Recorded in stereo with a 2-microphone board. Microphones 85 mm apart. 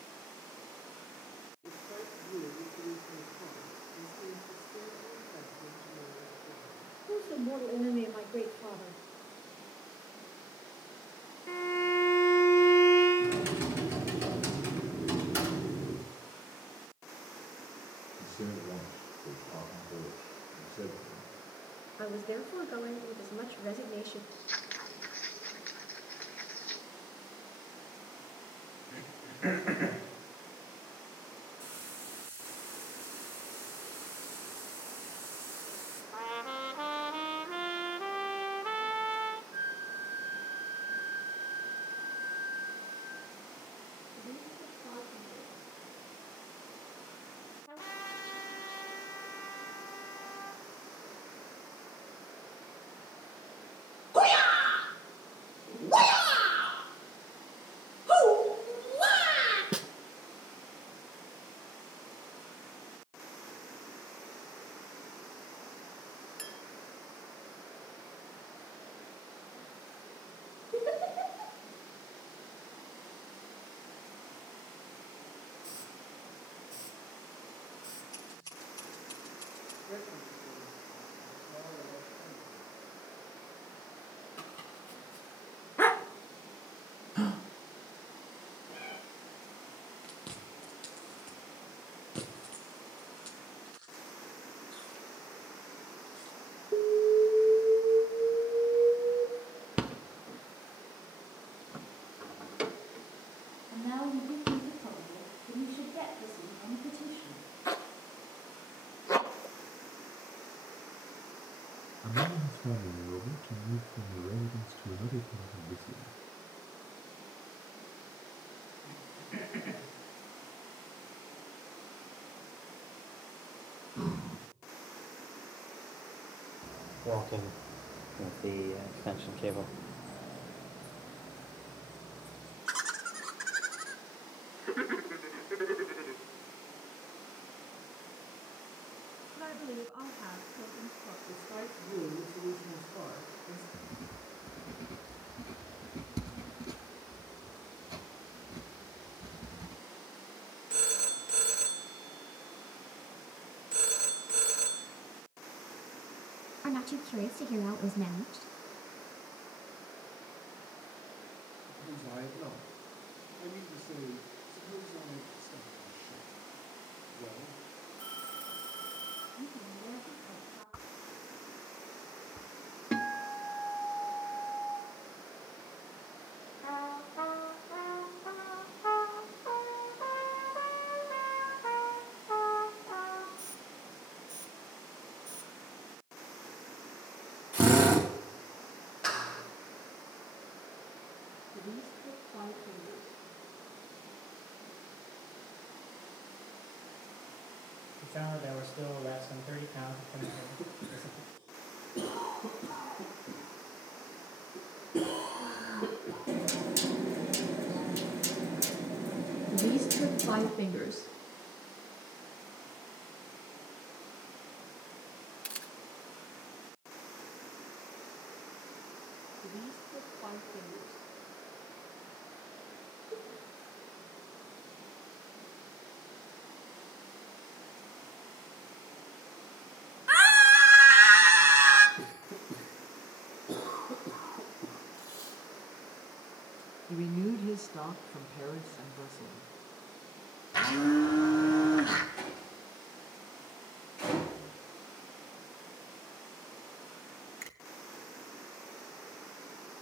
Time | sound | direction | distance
1.6 | a woman speaking | 25° left (ahead or behind) | 7.5 m
7.1 | a woman speaking | 20° left (ahead or behind) | 2 m
11.5 | a violin | 40° left (ahead or behind) | 0.6 m
13.2 | typing on a keyboard | 30° right (ahead or behind) | 2.5 m
18.2 | a man speaking | 35° left (ahead or behind) | 6.5 m
22.0 | a woman speaking | 45° left (ahead or behind) | 2.5 m
24.3 | scissors | 20° left (ahead or behind) | 1.0 m
28.9 | throat clearing | 15° right (ahead or behind) | 4 m
31.6 | frying | 30° right (ahead or behind) | 3 m
36.1 | a trumpet | 15° right (ahead or behind) | 1.0 m
39.5 | a flute | 20° right (ahead or behind) | 1.8 m
44.2 | a woman speaking | 45° right (ahead or behind) | 7 m
47.7 | a trumpet | 45° left (ahead or behind) | 3 m
54.1 | a shout | 15° left (ahead or behind) | 6 m
59.7 | a snare drum | 10° right (ahead or behind) | 0.8 m
66.4 | a clink | 5° left (ahead or behind) | 1.1 m
70.7 | a giggle | 15° left (ahead or behind) | 7.5 m
75.6 | a hiss | 60° left (ahead or behind) | 2.5 m
78.1 | scissors | 55° left (ahead or behind) | 6 m
79.8 | a man speaking | 5° left (ahead or behind) | 5.5 m
84.4 | chopping | 30° left (ahead or behind) | 4 m
85.8 | a dog barking | 25° left (ahead or behind) | 0.6 m
87.2 | a gasp | 10° left (ahead or behind) | 2.5 m
88.7 | a cat meowing | 20° left (ahead or behind) | 3.5 m
90.0 | chewing | 15° left (ahead or behind) | 2.5 m
96.7 | an alarm | 25° right (ahead or behind) | 4.5 m
99.8 | a rattle | 15° right (ahead or behind) | 0.6 m
103.7 | a woman speaking | 35° right (ahead or behind) | 8 m
107.7 | a zipper | 45° left (ahead or behind) | 0.9 m
112.0 | a man speaking | 30° right (ahead or behind) | 1.6 m
118.8 | throat clearing | 10° left (ahead or behind) | 8 m
124.0 | breathing | 5° right (ahead or behind) | 0.9 m
126.6 | footsteps | 55° right (ahead or behind) | 2 m
132.7 | laughter | 10° right (ahead or behind) | 1.6 m
139.4 | a woman speaking | 20° right (ahead or behind) | 1.3 m
141.3 | a woman speaking | 25° right (ahead or behind) | 4 m
143.7 | writing | 55° right (ahead or behind) | 1.0 m
150.7 | a phone ringing | 10° right (ahead or behind) | 1.8 m
156.6 | a woman speaking | 5° left (ahead or behind) | 1.1 m
161.7 | a man speaking | 25° right (ahead or behind) | 2.5 m
168.0 | a phone ringing | 25° left (ahead or behind) | 3 m
169.4 | a woman speaking | 40° left (ahead or behind) | 2.5 m
170.7 | a whoosh | 25° right (ahead or behind) | 0.8 m
172.9 | a guitar | 10° left (ahead or behind) | 1.0 m
176.6 | a trumpet | 50° left (ahead or behind) | 2.0 m
183.4 | a hiss | 60° right (ahead or behind) | 1.0 m
187.5 | a drill | 25° right (ahead or behind) | 3.5 m
189.0 | a clap | 10° left (ahead or behind) | 2 m
191.5 | a woman speaking | 45° right (ahead or behind) | 6.5 m
198.0 | a man speaking | 35° right (ahead or behind) | 4.5 m
200.2 | a cough | 20° left (ahead or behind) | 6 m
206.3 | knocking | 35° right (ahead or behind) | 1.4 m
209.5 | a woman speaking | 35° left (ahead or behind) | 2.5 m
215.4 | a camera shutter | 15° left (ahead or behind) | 0.6 m
219.4 | a woman speaking | 15° left (ahead or behind) | 4 m
223.1 | a cowbell | 25° right (ahead or behind) | 6.5 m
230.1 | a scream | 30° right (ahead or behind) | 1.4 m
232.0 | a cough | 25° left (ahead or behind) | 4 m
234.9 | tape being pulled | 45° left (ahead or behind) | 4.5 m
236.9 | a man speaking | 10° left (ahead or behind) | 1.2 m
240.5 | a blender | 65° left (ahead or behind) | 2.0 m
242.2 | a door slam | 10° left (ahead or behind) | 7.5 m
247.4 | a finger snap | 35° left (ahead or behind) | 1.7 m